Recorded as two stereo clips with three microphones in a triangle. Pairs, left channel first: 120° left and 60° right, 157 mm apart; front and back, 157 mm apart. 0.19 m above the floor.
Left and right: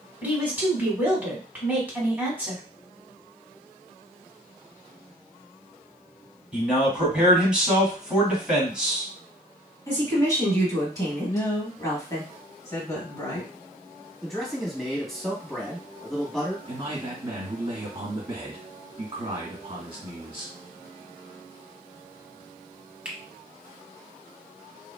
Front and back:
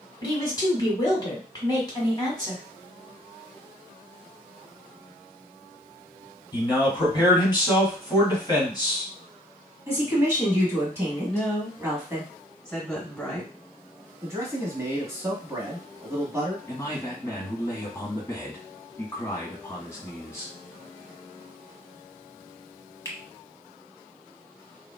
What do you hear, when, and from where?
0.2 s a woman speaking: 5° left, 1.4 m
6.5 s a man speaking: 15° left, 1.4 m
9.9 s a woman speaking: 135° left, 1.3 m
11.2 s a woman speaking: 75° left, 1.6 m
14.2 s a man speaking: 155° right, 1.1 m
16.7 s a man speaking: 60° right, 1.3 m
23.1 s a finger snap: 5° left, 0.8 m